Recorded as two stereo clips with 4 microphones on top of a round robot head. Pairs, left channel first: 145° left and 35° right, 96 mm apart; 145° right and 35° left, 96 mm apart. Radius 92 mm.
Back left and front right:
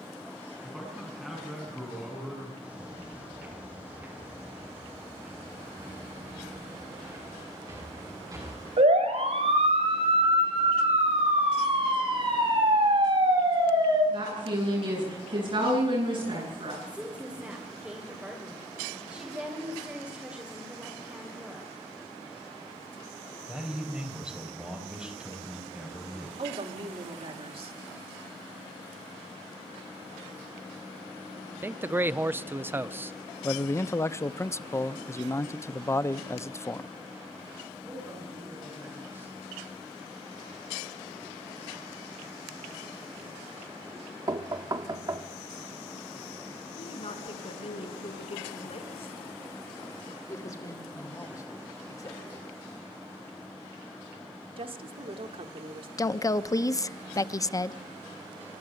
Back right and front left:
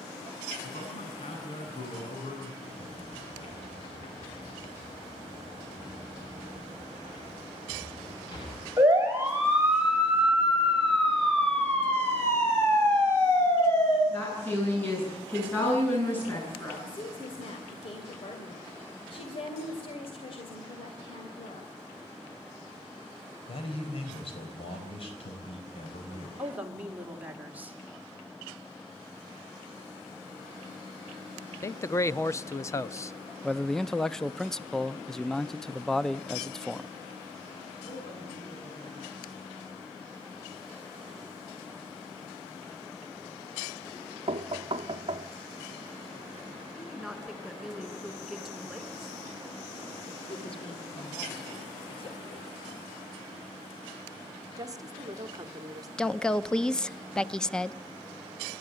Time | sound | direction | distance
0.6 | a man speaking | 125° right | 5.5 m
2.6 | footsteps | 110° right | 8 m
8.8 | a siren | 30° right | 4.5 m
14.1 | a woman speaking | 70° right | 9.5 m
16.8 | a woman speaking | 115° right | 2.5 m
23.5 | a man speaking | 115° right | 4 m
26.4 | a woman speaking | 40° right | 2 m
31.6 | a man speaking | 95° right | 0.7 m
33.4 | a man speaking | 135° left | 0.6 m
37.9 | a woman speaking | 105° right | 9 m
44.3 | knocking | 10° left | 0.9 m
46.8 | a woman speaking | 125° left | 2.5 m
50.3 | a man speaking | 160° right | 2.5 m
54.6 | a woman speaking | 15° right | 1.6 m
56.0 | a woman speaking | 140° left | 0.7 m